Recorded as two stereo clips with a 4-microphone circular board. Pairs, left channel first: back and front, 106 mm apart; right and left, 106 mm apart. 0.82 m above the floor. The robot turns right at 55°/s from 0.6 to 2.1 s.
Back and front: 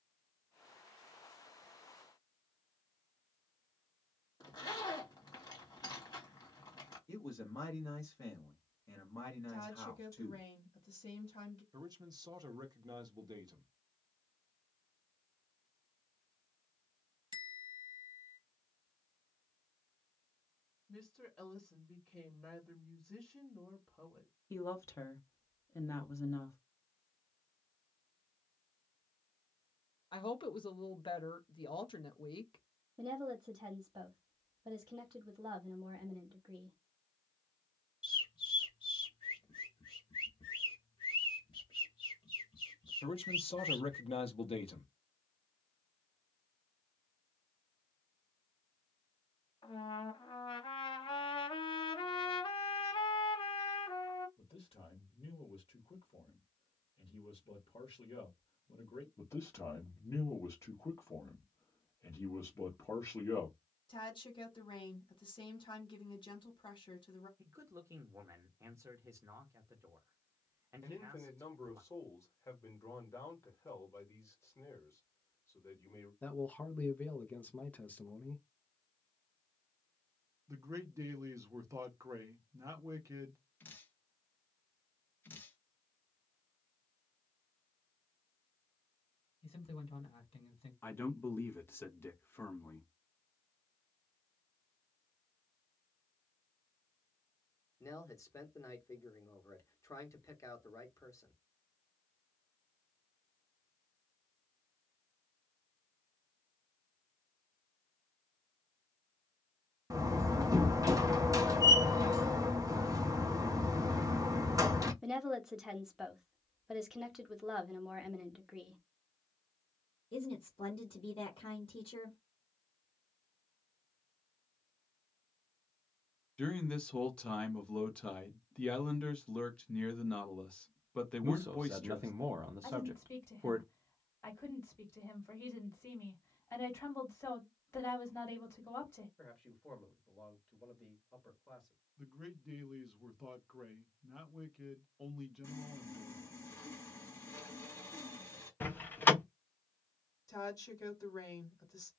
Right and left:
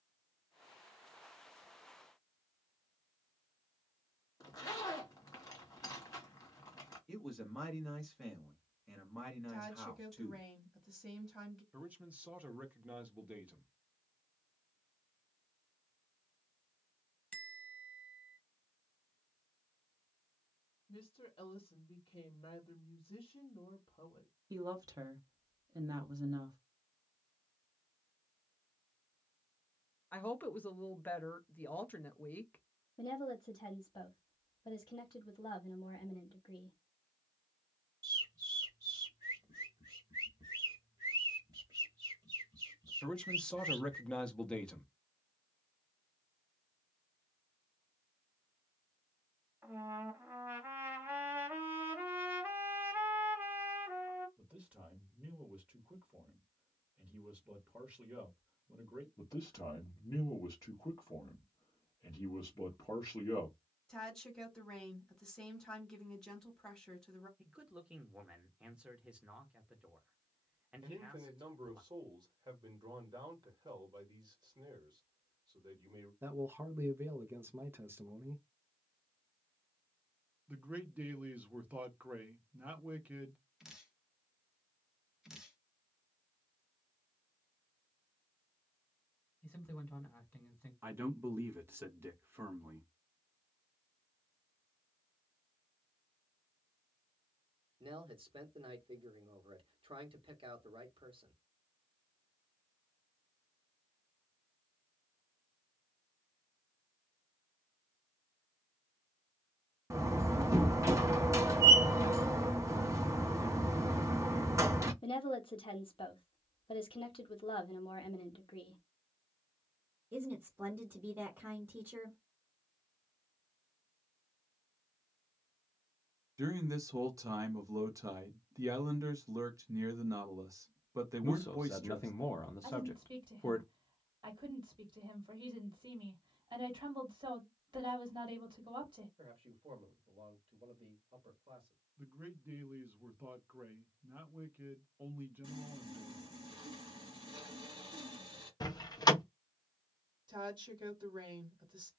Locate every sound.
4.4 s a zipper: 140° right, 1.3 m
7.1 s a man speaking: 175° right, 1.0 m
9.5 s a woman speaking: straight behind, 1.2 m
11.7 s a man speaking: 20° left, 0.7 m
17.3 s a bell: 15° right, 0.9 m
20.9 s a woman speaking: 95° right, 1.0 m
24.5 s a woman speaking: 125° left, 0.9 m
30.1 s a woman speaking: 160° right, 0.6 m
33.0 s a woman speaking: 50° right, 0.9 m
38.0 s a bird: 140° left, 1.1 m
43.0 s a man speaking: 170° right, 0.7 m
49.6 s a trumpet: 160° left, 1.1 m
54.4 s a man speaking: 170° left, 1.0 m
59.2 s a man speaking: 130° right, 0.8 m
63.9 s a woman speaking: 170° right, 1.5 m
67.4 s a man speaking: 20° left, 0.9 m
70.8 s a man speaking: 125° left, 1.3 m
76.2 s a man speaking: 125° left, 0.6 m
80.5 s a man speaking: 25° left, 0.8 m
83.6 s dripping: 165° left, 0.8 m
89.4 s a man speaking: 165° right, 1.4 m
90.8 s a man speaking: 135° left, 0.7 m
97.8 s a man speaking: 120° left, 1.0 m
109.9 s a door slam: 40° left, 0.6 m
115.0 s a woman speaking: 85° right, 0.8 m
120.1 s a woman speaking: 160° left, 0.9 m
126.4 s a man speaking: 110° left, 0.7 m
131.2 s a man speaking: 45° right, 0.6 m
132.6 s a woman speaking: 115° left, 1.5 m
139.2 s a man speaking: 100° left, 1.0 m
142.0 s a man speaking: 80° left, 0.7 m
145.4 s sawing: 115° left, 1.6 m
148.6 s a door slam: 115° right, 0.5 m
150.3 s a woman speaking: 125° left, 1.4 m